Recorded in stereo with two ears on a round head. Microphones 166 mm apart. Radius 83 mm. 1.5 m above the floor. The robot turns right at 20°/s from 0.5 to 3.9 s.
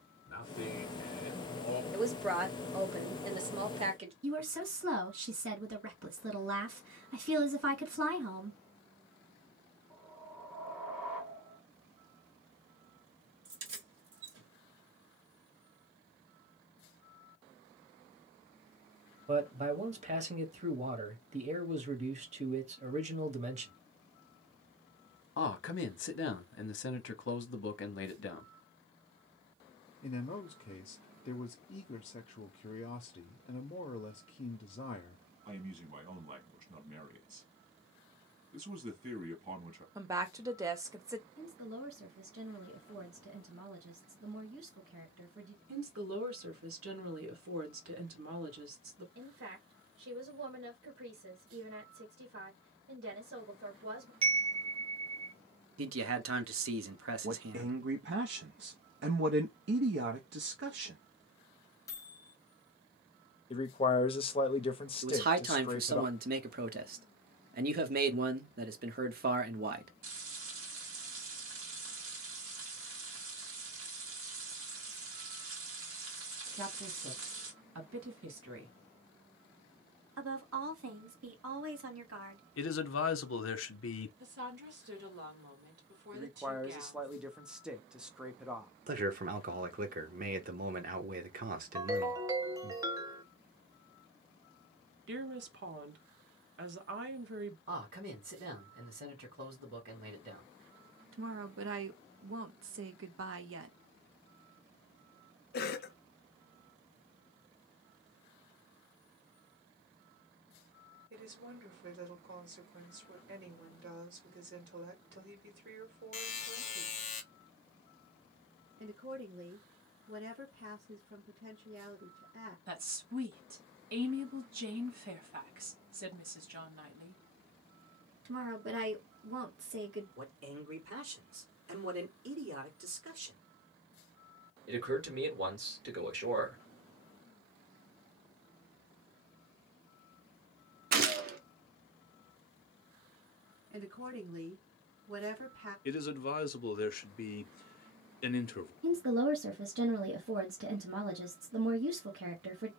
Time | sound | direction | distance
0.3 | a man speaking | 70° left (ahead or behind) | 0.9 m
1.9 | a woman speaking | 175° left | 0.9 m
4.2 | a woman speaking | 80° right | 2 m
9.9 | a whoosh | 10° right (ahead or behind) | 1.3 m
13.4 | keys jangling | 75° right (ahead or behind) | 1.8 m
19.3 | a man speaking | 40° right (ahead or behind) | 1.0 m
25.4 | a man speaking | 70° left (ahead or behind) | 0.7 m
30.0 | a man speaking | 35° left (ahead or behind) | 0.5 m
35.5 | a man speaking | 40° right (ahead or behind) | 1.3 m
40.0 | a woman speaking | 20° right (ahead or behind) | 0.6 m
41.4 | a woman speaking | 80° right | 2.0 m
45.7 | a woman speaking | 85° right | 1.4 m
49.1 | a woman speaking | 85° right | 1.5 m
54.2 | a chime | 30° right (ahead or behind) | 1.0 m
55.8 | a man speaking | 80° right | 0.8 m
57.2 | a man speaking | 65° right (ahead or behind) | 0.5 m
61.9 | a microwave | 15° left (ahead or behind) | 0.7 m
63.5 | a man speaking | 30° left (ahead or behind) | 0.7 m
65.0 | a man speaking | 50° right (ahead or behind) | 0.7 m
70.0 | frying | 80° right | 1.7 m
76.5 | a woman speaking | 80° right | 2 m
80.2 | a woman speaking | 85° right | 1.1 m
82.6 | a man speaking | 75° left (ahead or behind) | 0.7 m
84.2 | a woman speaking | 60° right (ahead or behind) | 1.6 m
86.1 | a man speaking | 5° right (ahead or behind) | 0.6 m
88.9 | a man speaking | 50° right (ahead or behind) | 0.8 m
91.8 | a ringtone | 20° right (ahead or behind) | 0.6 m
95.1 | a woman speaking | 60° right (ahead or behind) | 0.9 m
97.7 | a man speaking | 55° right (ahead or behind) | 1.6 m
101.1 | a woman speaking | 75° right (ahead or behind) | 0.7 m
105.5 | a cough | 55° left (ahead or behind) | 0.6 m
111.1 | a woman speaking | 60° right (ahead or behind) | 1.7 m
116.1 | a buzzer | 40° left (ahead or behind) | 0.8 m
118.8 | a woman speaking | 55° right (ahead or behind) | 1.4 m
122.7 | a woman speaking | 50° right (ahead or behind) | 1.6 m
128.2 | a woman speaking | 60° right (ahead or behind) | 0.9 m
130.2 | a man speaking | 80° right | 1.6 m
134.7 | a man speaking | 65° right (ahead or behind) | 1.6 m
140.9 | a gunshot | 50° right (ahead or behind) | 0.6 m
143.7 | a woman speaking | 85° right | 1.9 m
145.8 | a man speaking | 50° left (ahead or behind) | 0.5 m
148.8 | a woman speaking | 80° right | 0.9 m